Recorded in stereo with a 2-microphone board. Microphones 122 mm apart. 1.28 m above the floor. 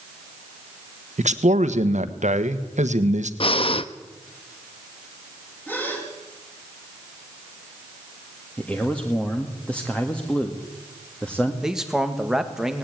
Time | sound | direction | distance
1.2 | a man speaking | 70° right (ahead or behind) | 1.3 m
3.4 | breathing | 45° left (ahead or behind) | 0.8 m
5.7 | a gasp | 15° left (ahead or behind) | 4.5 m
8.6 | a man speaking | 10° left (ahead or behind) | 1.7 m
11.6 | a man speaking | 5° right (ahead or behind) | 2.0 m